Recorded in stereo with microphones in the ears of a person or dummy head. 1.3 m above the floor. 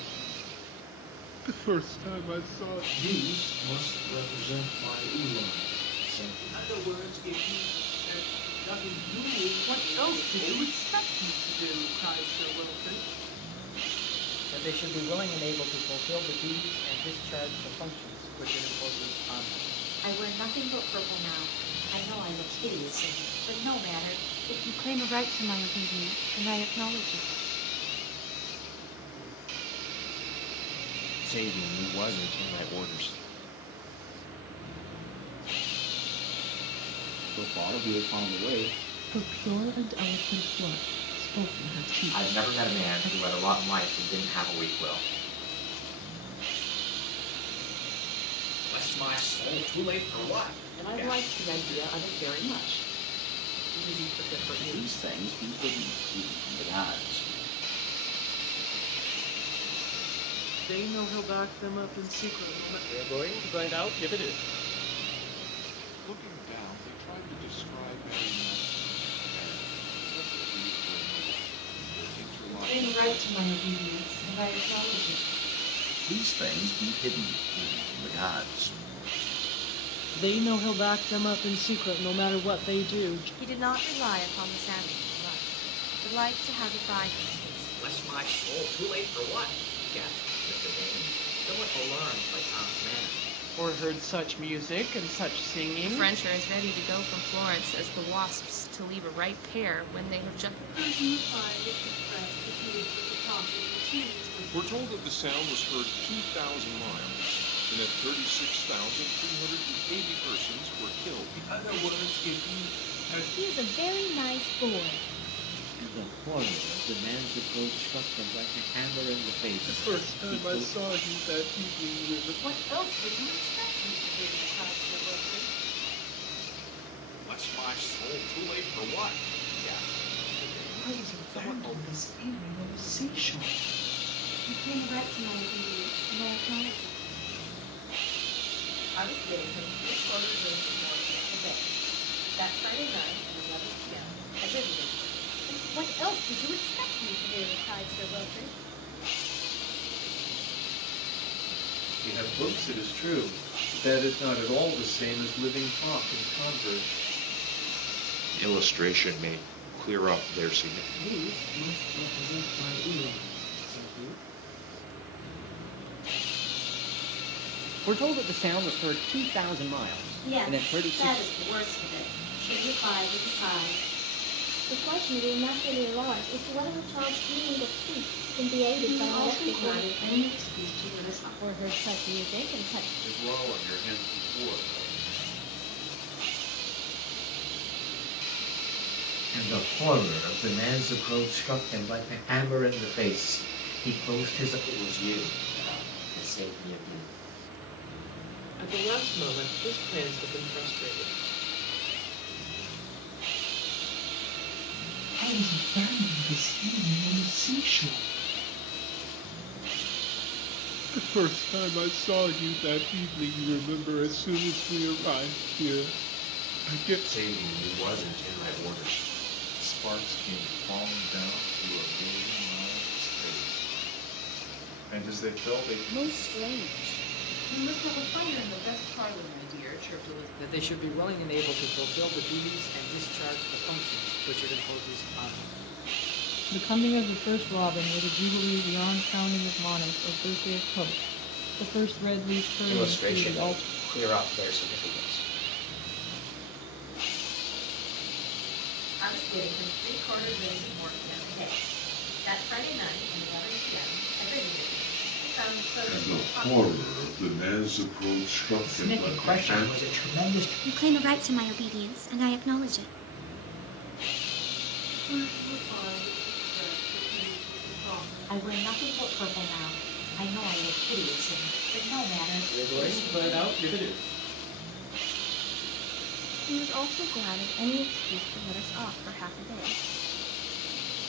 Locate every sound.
1.4 s a man speaking: 60° right (ahead or behind), 0.6 m; by 2.8 s 15° left (ahead or behind), 1.1 m
2.9 s a man speaking: 80° left, 6 m
6.4 s a man speaking: 90° left, 5 m
9.7 s a woman speaking: 70° right (ahead or behind), 1.1 m
14.5 s a man speaking: 5° left (ahead or behind), 1.8 m
20.0 s a woman speaking: 80° left, 3 m
24.6 s a woman speaking: centre (ahead or behind), 0.5 m
31.3 s a man speaking: 30° left (ahead or behind), 0.6 m
37.4 s a man speaking: 35° right (ahead or behind), 1.2 m
39.1 s a woman speaking: 60° right (ahead or behind), 0.6 m
42.1 s a man speaking: 20° left (ahead or behind), 4.5 m
48.7 s a man speaking: 55° left (ahead or behind), 2.5 m
50.8 s a woman speaking: 20° left (ahead or behind), 2 m
54.7 s a man speaking: 25° right (ahead or behind), 2 m
60.6 s a woman speaking: 75° left (ahead or behind), 1.3 m
62.9 s a man speaking: 5° left (ahead or behind), 0.9 m
66.1 s a man speaking: 30° left (ahead or behind), 0.9 m
72.5 s a woman speaking: 45° left (ahead or behind), 4 m
76.1 s a man speaking: 15° right (ahead or behind), 1.4 m
80.1 s a woman speaking: 30° left (ahead or behind), 0.6 m
83.4 s a woman speaking: 55° left (ahead or behind), 0.8 m
87.8 s a man speaking: 15° left (ahead or behind), 3 m
93.6 s a woman speaking: 5° left (ahead or behind), 0.9 m
95.8 s a woman speaking: 70° right (ahead or behind), 0.5 m
100.6 s a woman speaking: 85° left, 7 m
104.5 s a man speaking: 30° right (ahead or behind), 0.7 m
111.3 s a man speaking: 35° left (ahead or behind), 3 m
113.4 s a woman speaking: 30° left (ahead or behind), 0.7 m
115.8 s a man speaking: 40° right (ahead or behind), 0.8 m
119.7 s a man speaking: 15° right (ahead or behind), 1.1 m
122.4 s a woman speaking: 10° left (ahead or behind), 3 m
127.3 s a man speaking: 30° left (ahead or behind), 1.5 m
130.8 s a man speaking: 5° left (ahead or behind), 2.5 m
134.5 s a woman speaking: 80° left, 2.5 m
138.9 s a woman speaking: 35° right (ahead or behind), 2.5 m
145.8 s a woman speaking: 10° left (ahead or behind), 1.7 m
152.0 s a man speaking: 45° left (ahead or behind), 3 m
158.3 s a man speaking: 60° right (ahead or behind), 0.8 m
160.9 s a man speaking: 55° left (ahead or behind), 7 m
167.9 s a man speaking: 30° right (ahead or behind), 0.6 m
170.2 s a woman speaking: 85° left, 6 m
174.7 s a woman speaking: 30° right (ahead or behind), 1.2 m
178.9 s a woman speaking: 85° left, 5.5 m
181.4 s a woman speaking: 35° right (ahead or behind), 1.0 m
183.0 s a man speaking: 45° left (ahead or behind), 6 m
189.3 s a man speaking: 15° left (ahead or behind), 5.5 m
194.7 s a man speaking: 65° left (ahead or behind), 3 m
198.6 s a woman speaking: 35° left (ahead or behind), 3 m
205.2 s a man speaking: 40° right (ahead or behind), 3.5 m
210.9 s a man speaking: 35° right (ahead or behind), 0.6 m
217.1 s a man speaking: 35° left (ahead or behind), 5 m
219.6 s a man speaking: 85° left, 4 m
225.9 s a woman speaking: 25° right (ahead or behind), 0.5 m
227.5 s a woman speaking: 70° left (ahead or behind), 5.5 m
230.4 s a man speaking: 75° left (ahead or behind), 1.2 m
236.5 s a woman speaking: 35° left (ahead or behind), 0.6 m
242.6 s a man speaking: 25° left (ahead or behind), 2 m
249.0 s a woman speaking: 80° left, 4 m
255.9 s a man speaking: 70° left (ahead or behind), 2.5 m
258.6 s a man speaking: 90° left, 3 m
260.6 s a woman speaking: 65° right (ahead or behind), 0.7 m
264.9 s a woman speaking: 70° left (ahead or behind), 4 m
268.3 s a woman speaking: 10° left (ahead or behind), 4 m
272.5 s a man speaking: 10° left (ahead or behind), 4 m
276.5 s a woman speaking: 15° right (ahead or behind), 0.7 m